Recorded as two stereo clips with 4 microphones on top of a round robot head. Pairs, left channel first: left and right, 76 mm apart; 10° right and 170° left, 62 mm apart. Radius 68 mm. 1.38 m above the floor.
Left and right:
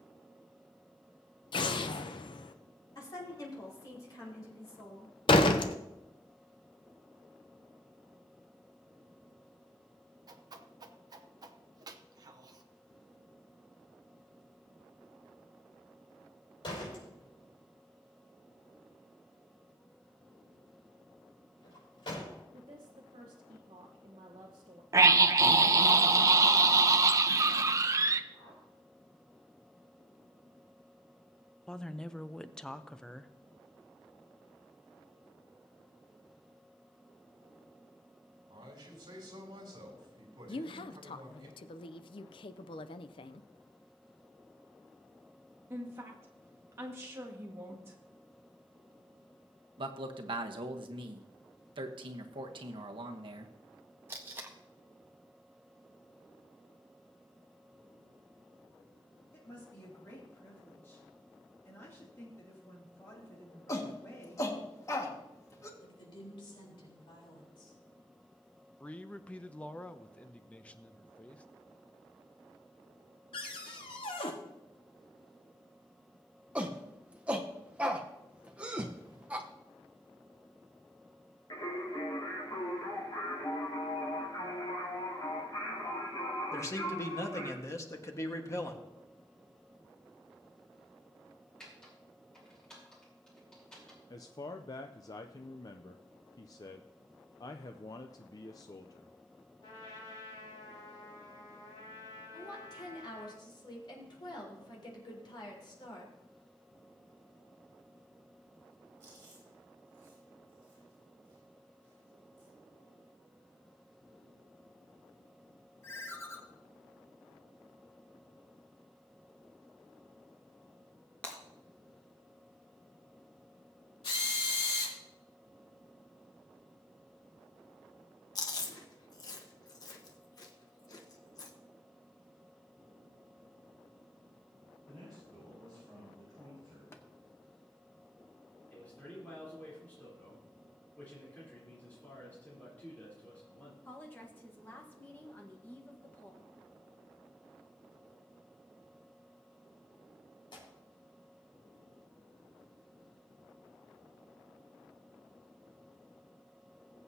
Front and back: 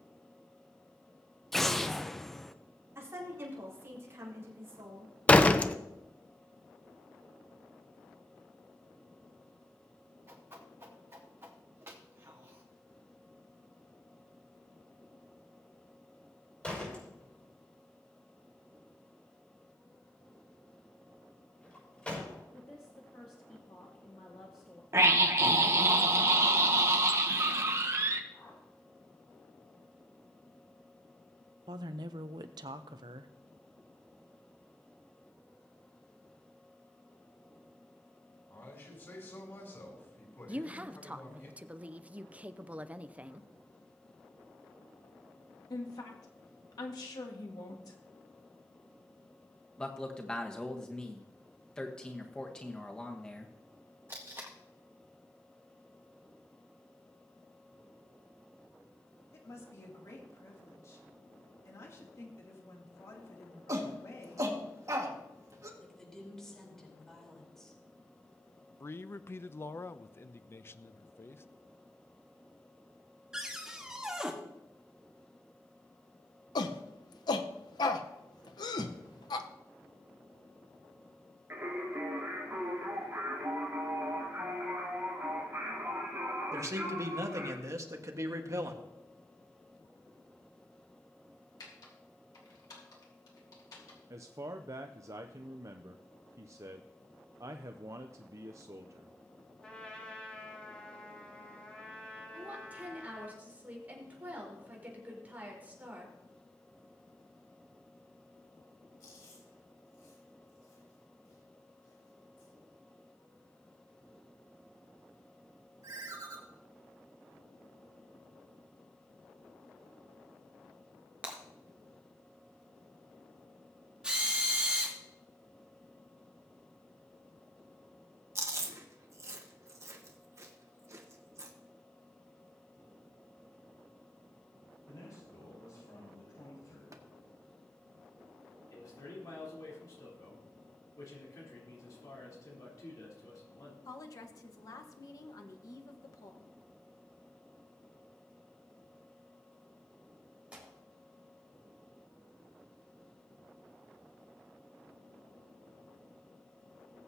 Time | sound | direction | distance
1.5 | an explosion | 75° left | 0.7 m
3.0 | a woman speaking | 125° left | 3.5 m
5.3 | a door slam | 60° left | 0.6 m
10.3 | a whoosh | 130° right | 0.8 m
16.6 | a door slam | 65° left | 6 m
22.5 | a woman speaking | 70° right | 1.3 m
24.9 | a scream | 140° right | 0.9 m
28.3 | a whoosh | 35° left | 4.5 m
31.7 | a woman speaking | 170° left | 0.6 m
38.5 | a man speaking | 65° right | 3 m
40.5 | a woman speaking | 100° left | 0.5 m
45.7 | a woman speaking | 30° right | 1.8 m
49.8 | a man speaking | 90° right | 1.2 m
54.1 | tape being pulled | 135° right | 0.7 m
59.3 | a woman speaking | 30° left | 2.5 m
63.7 | a shout | 135° left | 1.9 m
65.8 | a woman speaking | 75° left | 4 m
68.8 | a man speaking | 20° left | 0.5 m
73.3 | a cupboard door | 95° left | 1.2 m
76.5 | a shout | 15° right | 0.9 m
78.8 | an explosion | 130° right | 1.0 m
81.5 | singing | 115° left | 3 m
86.5 | a man speaking | 135° left | 1.5 m
91.6 | typing on a keyboard | 5° left | 2.5 m
94.1 | a man speaking | 130° left | 0.5 m
99.6 | a trumpet | 65° left | 3 m
102.3 | a woman speaking | 105° left | 4.5 m
109.0 | chewing | 30° right | 7 m
115.8 | a ringtone | 145° left | 1.9 m
121.2 | breaking glass | 135° left | 1.4 m
124.0 | a drill | 95° left | 3 m
128.3 | chewing | 130° left | 1.3 m
134.9 | a man speaking | straight ahead | 5.5 m
136.9 | tapping | 145° left | 1.1 m
138.7 | a man speaking | 20° left | 3.5 m
143.8 | a woman speaking | 20° left | 1.3 m
150.5 | tearing paper | 100° left | 5.5 m